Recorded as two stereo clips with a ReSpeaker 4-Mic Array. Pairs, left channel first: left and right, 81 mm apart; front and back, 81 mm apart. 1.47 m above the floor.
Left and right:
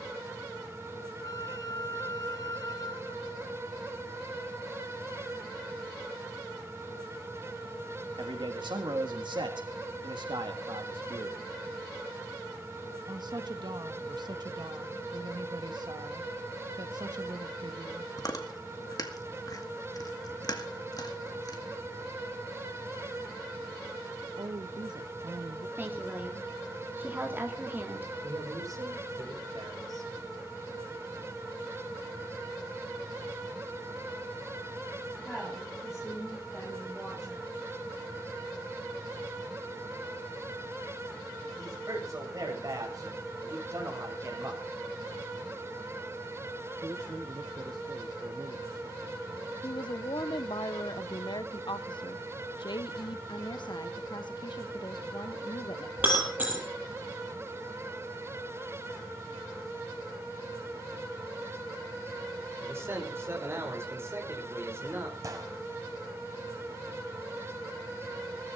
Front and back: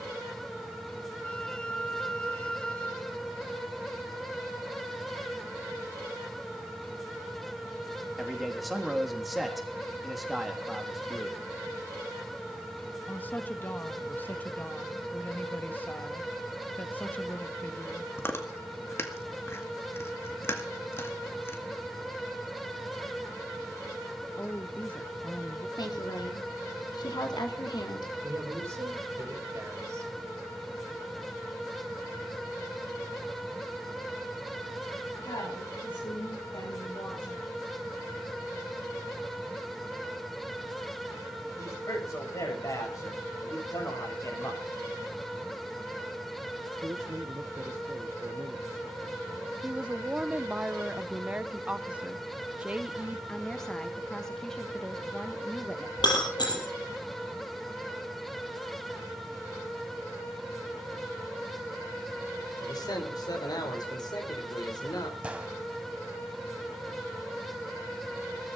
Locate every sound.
1.2 s a flute: 70° left, 1.2 m
8.2 s a man speaking: 90° right, 3 m
13.1 s a woman speaking: 70° right, 1.5 m
18.2 s chewing: 55° left, 1.9 m
24.4 s a woman speaking: 70° right, 0.6 m
25.8 s a woman speaking: 25° right, 3.5 m
28.2 s a woman speaking: 125° right, 5 m
35.2 s a woman speaking: straight ahead, 9.5 m
41.6 s a man speaking: 45° right, 7.5 m
46.8 s a man speaking: 125° right, 1.3 m
49.6 s a woman speaking: 105° left, 0.8 m
53.3 s a woman speaking: 80° left, 1.2 m
56.0 s breaking glass: 25° right, 6 m
62.6 s a man speaking: 30° right, 4 m
65.2 s a gunshot: 110° right, 1.9 m